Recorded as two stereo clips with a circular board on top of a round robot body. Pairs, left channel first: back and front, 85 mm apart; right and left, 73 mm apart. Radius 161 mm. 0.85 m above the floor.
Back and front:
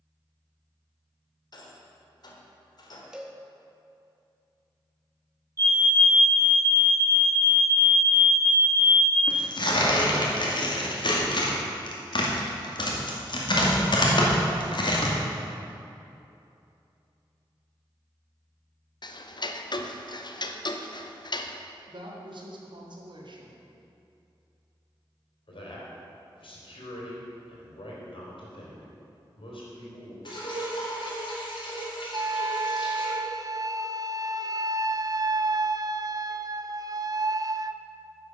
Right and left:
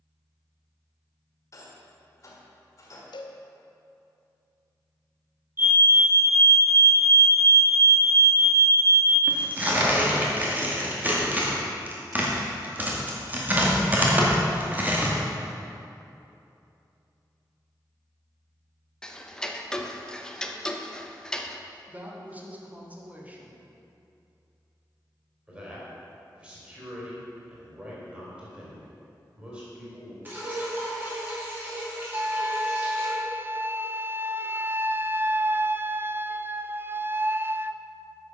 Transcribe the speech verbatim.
That was his consolation. For that, the security and right not to think, most people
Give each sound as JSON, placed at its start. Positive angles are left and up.
{"t": 1.5, "sound": "a rattle", "azimuth_deg": -140, "distance_m": 1.6}
{"t": 3.1, "sound": "a cowbell", "azimuth_deg": -80, "distance_m": 0.8}
{"t": 5.6, "sound": "a fire alarm", "azimuth_deg": 35, "distance_m": 3.0}
{"t": 9.3, "sound": "tearing paper", "azimuth_deg": 155, "distance_m": 2.0}
{"t": 19.0, "sound": "ticking", "azimuth_deg": -170, "distance_m": 1.0}
{"t": 21.9, "sound": "a woman speaking", "azimuth_deg": 20, "distance_m": 2.0}
{"t": 25.5, "sound": "a man speaking", "azimuth_deg": 165, "distance_m": 4.0}
{"t": 30.2, "sound": "dripping", "azimuth_deg": 155, "distance_m": 3.5}
{"t": 32.1, "sound": "a flute", "azimuth_deg": 35, "distance_m": 0.5}